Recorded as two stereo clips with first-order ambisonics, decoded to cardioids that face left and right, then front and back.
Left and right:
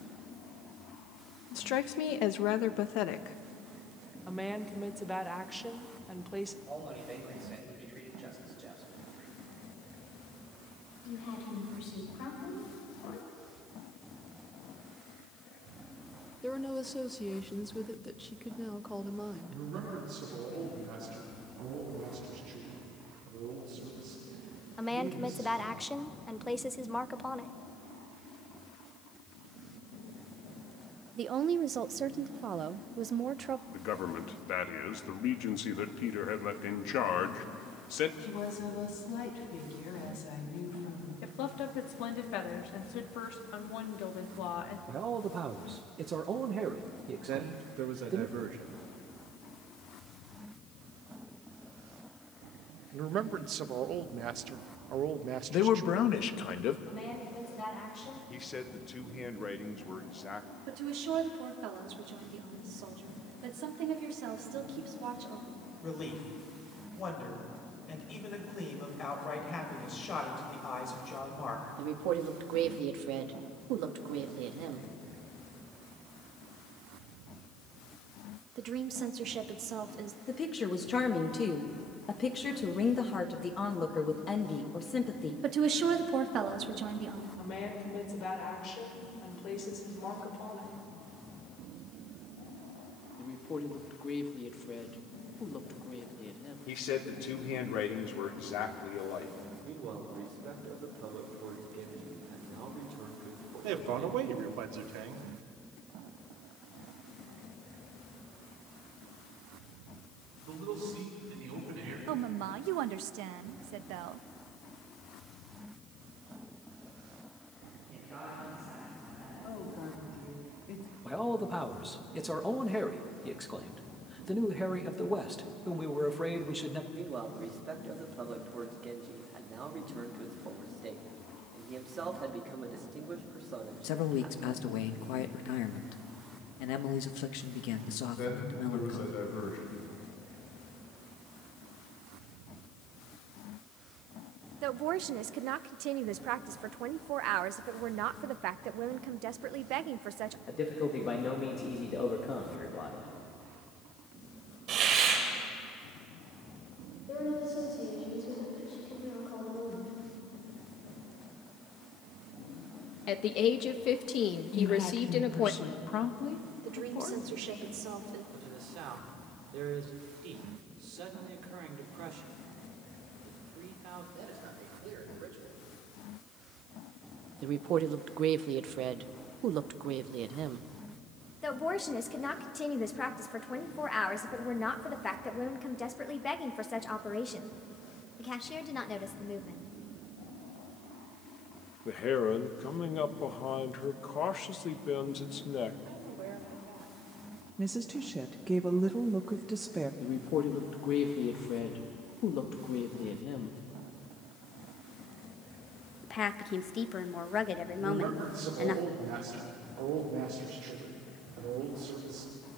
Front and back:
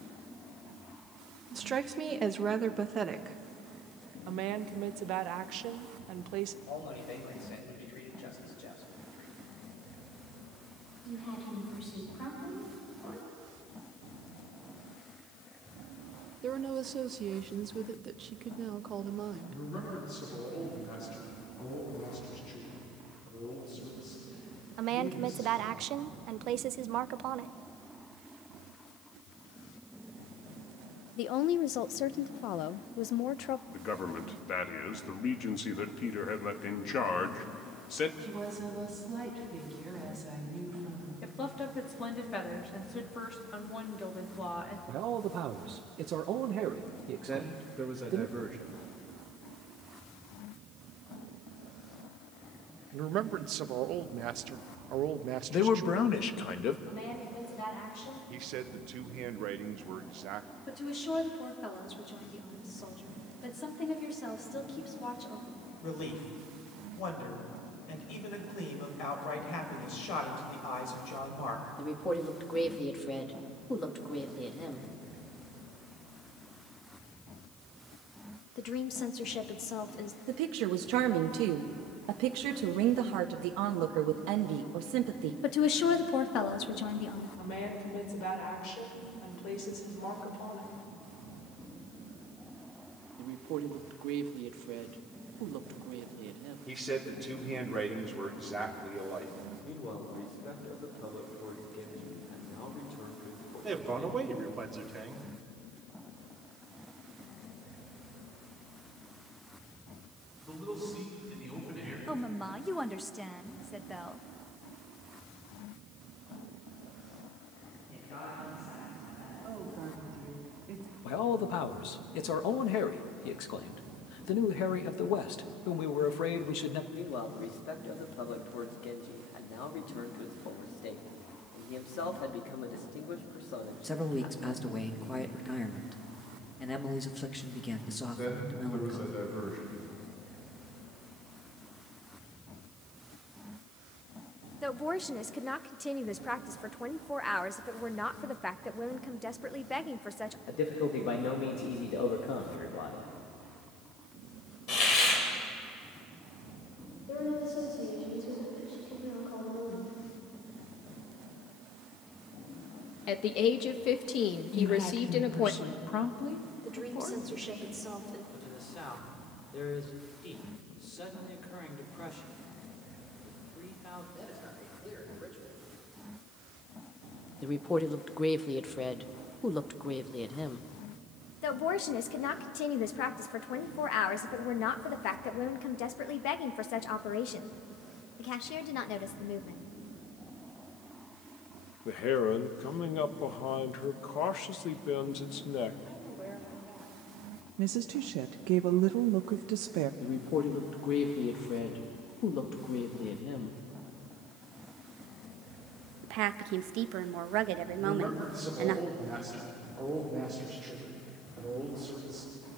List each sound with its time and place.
1.5 s a woman speaking: 115° left, 1.0 m
4.3 s a woman speaking: 175° right, 0.9 m
6.7 s a man speaking: 10° right, 5.5 m
11.0 s a woman speaking: 70° left, 5 m
16.4 s a woman speaking: straight behind, 0.6 m
19.5 s a man speaking: 45° right, 9.5 m
24.8 s a woman speaking: 175° left, 0.5 m
31.2 s a woman speaking: 35° right, 0.6 m
33.7 s a man speaking: 55° left, 1.4 m
38.2 s a woman speaking: 95° left, 6.5 m
41.2 s a woman speaking: 65° left, 2 m
44.9 s a man speaking: 140° right, 1.0 m
47.3 s a man speaking: 90° right, 1.6 m
52.9 s a man speaking: 140° right, 0.8 m
55.5 s a man speaking: 45° left, 1.2 m
56.9 s a woman speaking: 30° left, 7 m
58.3 s a man speaking: 160° left, 1.2 m
60.7 s a woman speaking: 65° right, 3 m
65.8 s a man speaking: 30° left, 4.5 m
71.8 s a woman speaking: 75° right, 2 m
78.5 s a woman speaking: 45° right, 1.6 m
80.3 s a woman speaking: 155° left, 1.2 m
85.4 s a woman speaking: 40° right, 1.5 m
87.4 s a woman speaking: 40° left, 5 m
93.2 s a woman speaking: 155° left, 1.6 m
96.7 s a man speaking: 85° left, 3 m
99.6 s a man speaking: 50° right, 3.5 m
103.6 s a man speaking: 100° right, 1.9 m
110.4 s a man speaking: 80° right, 8 m
112.1 s a woman speaking: 90° right, 0.9 m
117.9 s a man speaking: 5° right, 8.5 m
119.4 s a woman speaking: 135° left, 2.5 m
121.0 s a man speaking: straight ahead, 1.5 m
126.9 s a man speaking: 25° right, 2.5 m
133.8 s a man speaking: 80° left, 1.3 m
138.2 s a man speaking: 65° left, 4.5 m
144.6 s a woman speaking: 85° right, 0.6 m
150.5 s a man speaking: 25° left, 2 m
154.7 s a hiss: 40° right, 4 m
157.1 s a woman speaking: 35° left, 5 m
163.1 s a woman speaking: 40° left, 1.1 m
164.5 s a woman speaking: 45° left, 1.6 m
166.6 s a woman speaking: 90° right, 3 m
168.3 s a man speaking: 60° right, 2.5 m
174.1 s a man speaking: 80° right, 5 m
177.4 s a woman speaking: 75° right, 0.7 m
181.4 s a woman speaking: 15° left, 1.2 m
188.2 s a woman speaking: 20° left, 1.2 m
191.8 s a man speaking: 35° left, 1.1 m
195.8 s a woman speaking: 80° right, 5 m
197.6 s a woman speaking: 170° right, 0.6 m
200.0 s a woman speaking: 45° left, 1.5 m
206.0 s a woman speaking: 150° left, 0.9 m
207.8 s a man speaking: 90° right, 3.5 m